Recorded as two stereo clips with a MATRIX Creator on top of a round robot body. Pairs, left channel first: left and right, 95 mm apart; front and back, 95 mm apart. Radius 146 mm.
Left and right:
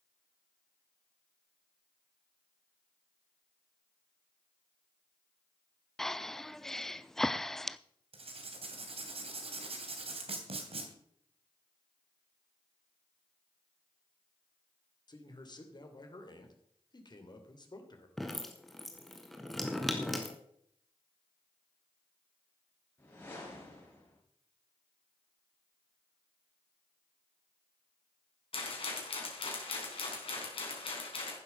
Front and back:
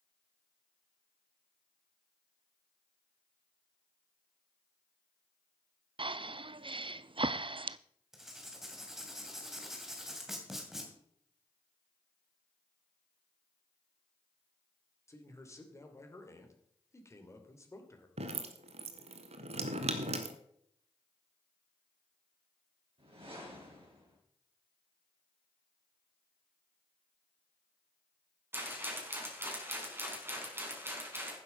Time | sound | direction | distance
6.0 | breathing | 175° left | 0.6 m
8.1 | writing | 95° right | 2.5 m
15.1 | a man speaking | 55° left | 3 m
18.2 | dripping | straight behind | 1.0 m
23.0 | a whoosh | 155° left | 5 m
28.5 | a rattle | 115° left | 4 m